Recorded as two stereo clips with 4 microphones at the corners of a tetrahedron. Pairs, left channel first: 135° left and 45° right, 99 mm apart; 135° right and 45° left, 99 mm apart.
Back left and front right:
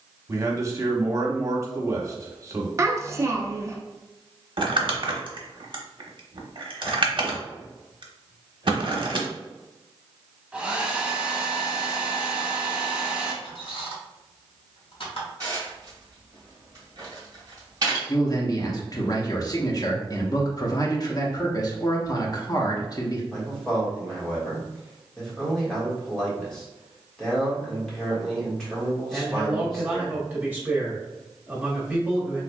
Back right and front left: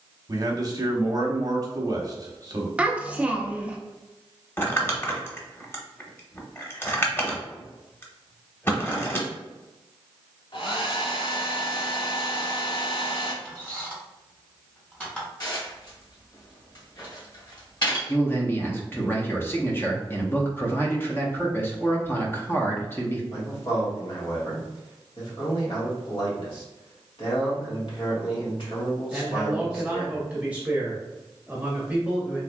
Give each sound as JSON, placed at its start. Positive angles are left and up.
{"t": 0.3, "sound": "a man speaking", "azimuth_deg": 5, "distance_m": 0.9}
{"t": 2.8, "sound": "a child speaking", "azimuth_deg": -25, "distance_m": 0.5}
{"t": 4.6, "sound": "crumpling", "azimuth_deg": -70, "distance_m": 0.7}
{"t": 10.5, "sound": "a hair dryer", "azimuth_deg": -125, "distance_m": 0.8}
{"t": 13.4, "sound": "a squeak", "azimuth_deg": 150, "distance_m": 1.6}
{"t": 15.4, "sound": "dishes clattering", "azimuth_deg": -90, "distance_m": 1.8}
{"t": 18.1, "sound": "a man speaking", "azimuth_deg": 165, "distance_m": 0.7}
{"t": 23.3, "sound": "a man speaking", "azimuth_deg": -145, "distance_m": 1.6}
{"t": 29.1, "sound": "a man speaking", "azimuth_deg": -5, "distance_m": 1.2}